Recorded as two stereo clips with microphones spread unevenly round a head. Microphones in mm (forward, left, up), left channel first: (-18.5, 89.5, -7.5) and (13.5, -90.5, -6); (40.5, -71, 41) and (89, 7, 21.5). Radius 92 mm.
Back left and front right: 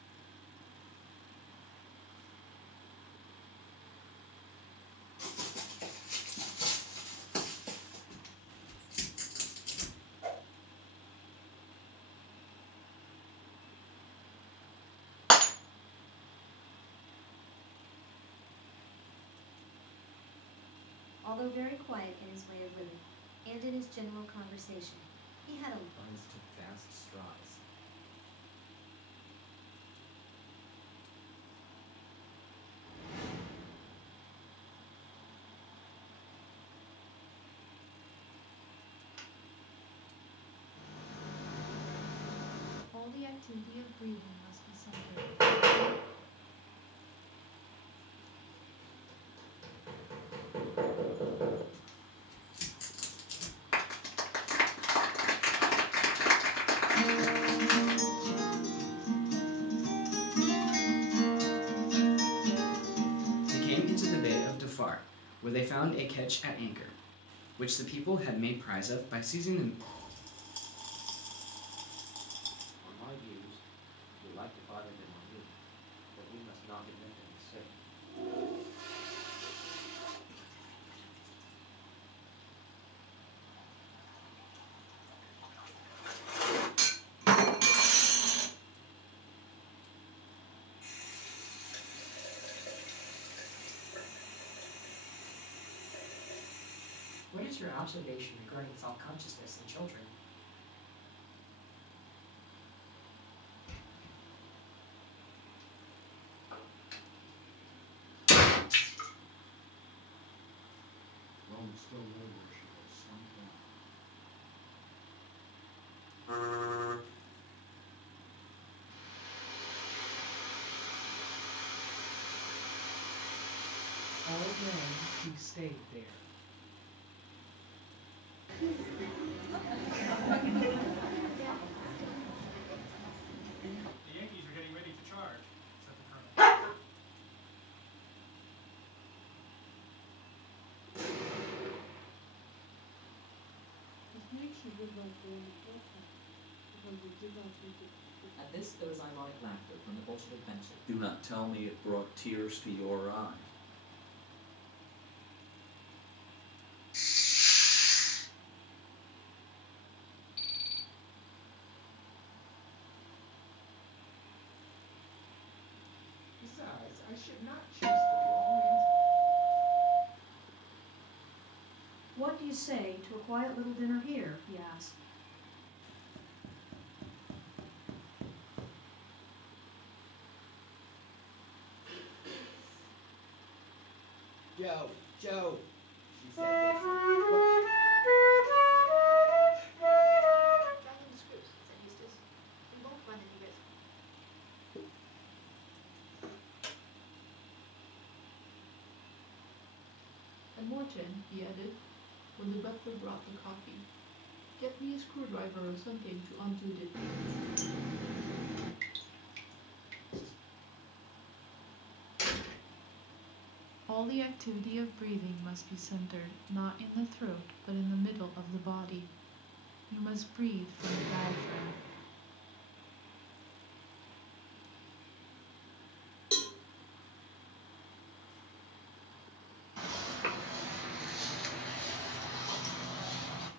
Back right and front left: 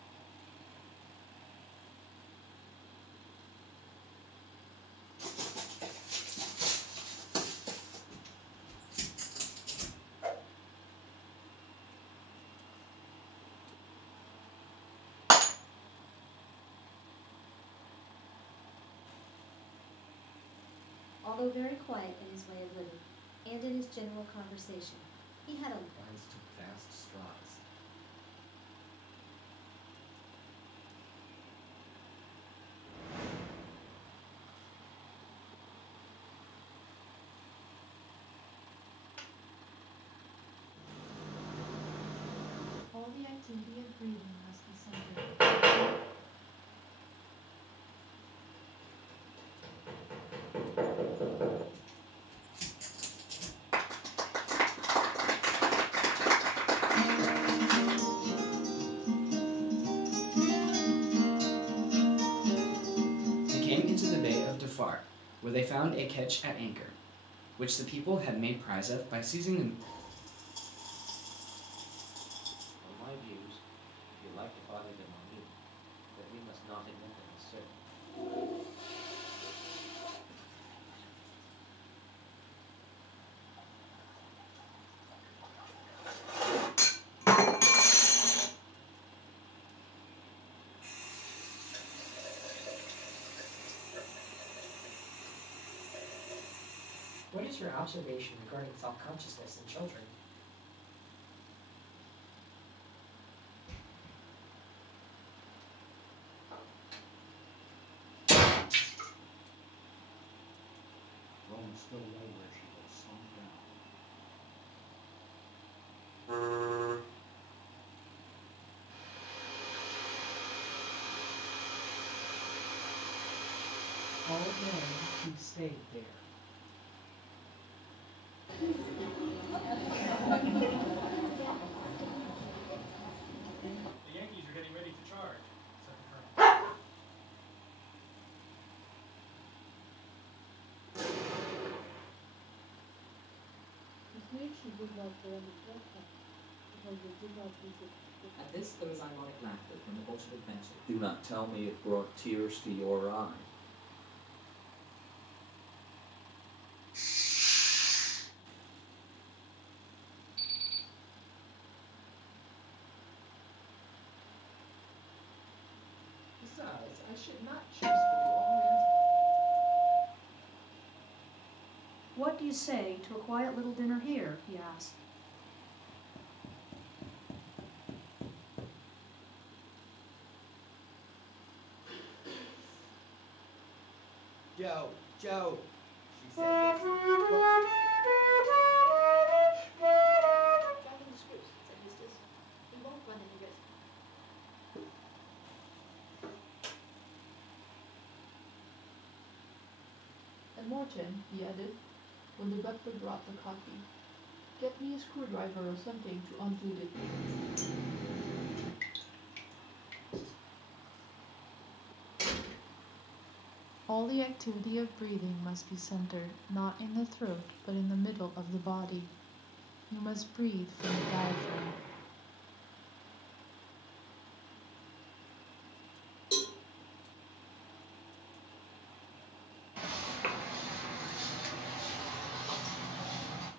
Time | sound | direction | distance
5.2 | running footsteps | 105° left | 1.7 m
8.1 | tearing paper | 135° left | 2.0 m
10.2 | a whoosh | 20° right | 1.3 m
15.3 | breaking glass | 25° left | 1.0 m
21.2 | a woman speaking | 75° right | 1.0 m
26.0 | a man speaking | 115° left | 2.5 m
32.8 | a whoosh | 135° left | 1.8 m
39.2 | a squeak | 50° right | 1.2 m
40.8 | a rattle | 135° left | 0.6 m
42.9 | a woman speaking | 120° left | 0.9 m
44.9 | hammering | 25° right | 0.8 m
51.7 | tearing paper | 110° left | 1.1 m
53.7 | a clap | 120° left | 1.7 m
56.9 | a guitar | 105° left | 2.5 m
63.5 | a man speaking | 75° left | 0.8 m
69.8 | a pop | straight behind | 0.7 m
72.8 | a man speaking | 25° left | 1.5 m
78.0 | a toilet flushing | 100° right | 0.7 m
80.3 | a splash | 135° left | 1.6 m
86.8 | a clunk | 55° right | 0.6 m
90.8 | a running tap | 145° left | 1.9 m
97.3 | a man speaking | 95° left | 1.6 m
103.7 | a door slam | 125° left | 0.9 m
108.7 | a splash | 90° left | 1.6 m
111.5 | a man speaking | 65° right | 1.0 m
116.3 | typing on a keyboard | 105° left | 1.5 m
118.9 | a hair dryer | 100° left | 1.3 m
124.2 | a woman speaking | 125° right | 0.8 m
128.5 | laughter | 90° right | 0.8 m
134.0 | a man speaking | 110° left | 2.5 m
136.4 | a dog barking | 150° left | 0.9 m
140.9 | an explosion | 5° right | 1.0 m
144.1 | a woman speaking | 120° left | 1.8 m
148.4 | a man speaking | 165° left | 1.6 m
150.9 | a man speaking | 120° left | 1.6 m
156.9 | a hiss | 140° left | 0.6 m
160.4 | an alarm clock | 125° left | 1.9 m
166.4 | a woman speaking | 55° left | 1.0 m
167.8 | a guitar | 100° right | 1.0 m
172.2 | a woman speaking | 30° right | 1.3 m
175.9 | tapping | 105° right | 0.6 m
181.8 | throat clearing | 105° right | 1.0 m
184.6 | a man speaking | 120° left | 0.5 m
186.4 | a flute | 25° left | 0.8 m
190.8 | a woman speaking | 95° right | 0.8 m
194.8 | footsteps | 60° left | 1.1 m
196.6 | a squeak | 95° left | 1.5 m
200.6 | a woman speaking | 110° left | 1.5 m
206.9 | a running tap | 160° right | 0.7 m
208.8 | dripping | 60° right | 1.4 m
210.1 | writing | 130° left | 2 m
212.2 | a door slam | 120° left | 1.6 m
213.9 | a woman speaking | 65° right | 0.5 m
220.7 | an explosion | 40° right | 1.2 m
226.3 | a cowbell | 175° right | 0.8 m
229.8 | footsteps | 20° right | 1.4 m